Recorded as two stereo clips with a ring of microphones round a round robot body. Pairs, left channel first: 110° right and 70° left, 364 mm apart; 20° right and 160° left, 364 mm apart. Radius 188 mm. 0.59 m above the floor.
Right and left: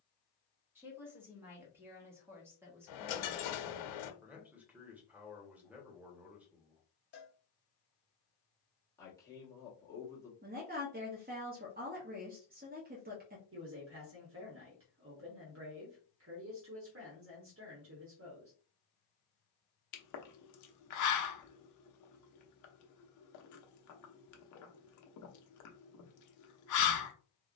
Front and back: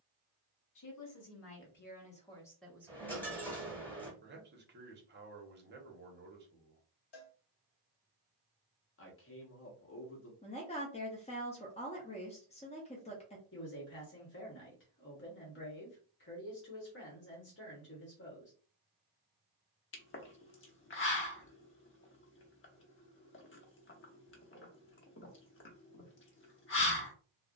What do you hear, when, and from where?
0.8 s a woman speaking: 15° right, 1.4 m; by 3.9 s 150° left, 1.1 m
2.9 s a dropped coin: 110° right, 0.9 m
4.2 s a man speaking: 150° left, 0.9 m
7.1 s a cowbell: 50° right, 0.7 m
9.0 s a man speaking: 35° right, 1.1 m
10.4 s a woman speaking: 30° left, 0.7 m
13.5 s a man speaking: 25° left, 1.1 m
19.9 s a pop: 80° right, 0.8 m